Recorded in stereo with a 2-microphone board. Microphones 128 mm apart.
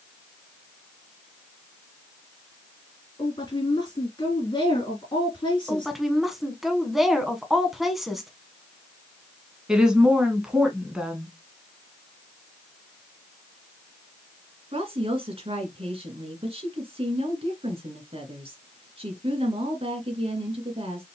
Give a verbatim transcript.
Oh, but we mustn't go there of all places. Oh, but we mustn't go there of all places. It is more important then. Graciosa tried patiently, but she could see no difference in the feathers. She threw them all back again into the basket.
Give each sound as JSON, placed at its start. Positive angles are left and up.
{"t": 3.2, "sound": "a woman speaking", "side_deg": 35, "distance_m": 2.5}
{"t": 5.7, "sound": "a woman speaking", "side_deg": 0, "distance_m": 1.0}
{"t": 9.7, "sound": "a woman speaking", "side_deg": -5, "distance_m": 1.3}
{"t": 14.7, "sound": "a woman speaking", "side_deg": -45, "distance_m": 1.6}